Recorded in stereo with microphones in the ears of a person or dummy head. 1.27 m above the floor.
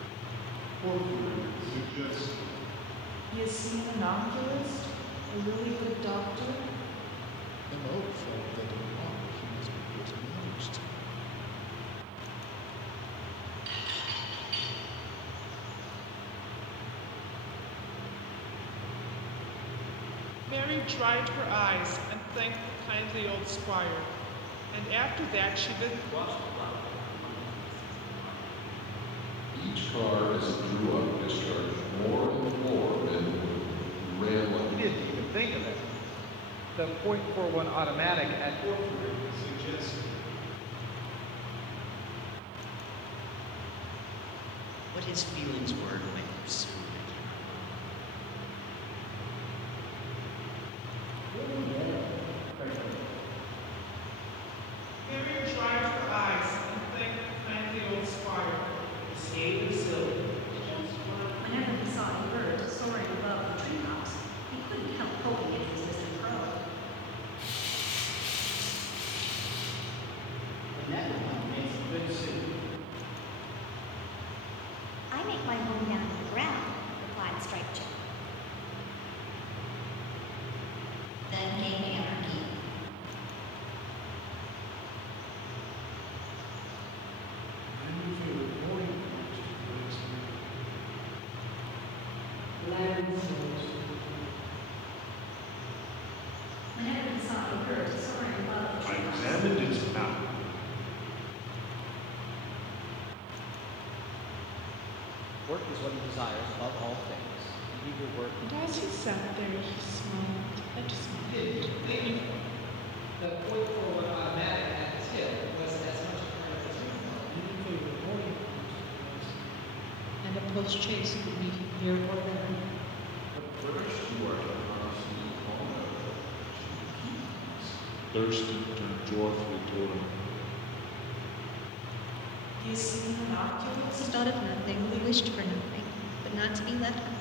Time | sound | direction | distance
0.8 | a man speaking | 40° right (ahead or behind) | 1.4 m
3.3 | a woman speaking | 40° right (ahead or behind) | 0.7 m
7.7 | a man speaking | 30° left (ahead or behind) | 0.5 m
13.7 | dishes clattering | 70° right (ahead or behind) | 1.3 m
20.5 | a woman speaking | 30° right (ahead or behind) | 0.5 m
26.0 | a man speaking | 55° left (ahead or behind) | 1.8 m
29.6 | a man speaking | 25° left (ahead or behind) | 1.4 m
34.7 | a woman speaking | 20° right (ahead or behind) | 0.7 m
38.6 | a man speaking | 30° left (ahead or behind) | 3.5 m
44.9 | a man speaking | 60° left (ahead or behind) | 1.0 m
51.3 | a man speaking | 35° right (ahead or behind) | 1.6 m
55.0 | a woman speaking | 60° left (ahead or behind) | 3.5 m
59.1 | a woman speaking | 80° left | 3.5 m
61.4 | a woman speaking | 75° right (ahead or behind) | 1.5 m
67.4 | crumpling | 25° left (ahead or behind) | 3.5 m
70.8 | a man speaking | 5° left (ahead or behind) | 3.5 m
75.1 | a woman speaking | 35° left (ahead or behind) | 0.9 m
81.2 | a woman speaking | 45° left (ahead or behind) | 3.5 m
87.8 | a man speaking | 85° right | 1.0 m
92.6 | a woman speaking | 15° left (ahead or behind) | 3 m
96.8 | a woman speaking | 25° left (ahead or behind) | 3 m
98.8 | a man speaking | 5° right (ahead or behind) | 1.7 m
105.5 | a man speaking | 5° left (ahead or behind) | 0.5 m
108.4 | a woman speaking | 35° right (ahead or behind) | 0.8 m
111.2 | a woman speaking | 65° left (ahead or behind) | 1.3 m
117.3 | a man speaking | 40° right (ahead or behind) | 0.9 m
120.2 | a woman speaking | 20° left (ahead or behind) | 1.2 m
123.3 | a man speaking | 50° right (ahead or behind) | 1.7 m
128.1 | a man speaking | 25° left (ahead or behind) | 0.6 m
132.6 | a woman speaking | 80° left | 2.5 m
134.0 | a woman speaking | 40° left (ahead or behind) | 0.8 m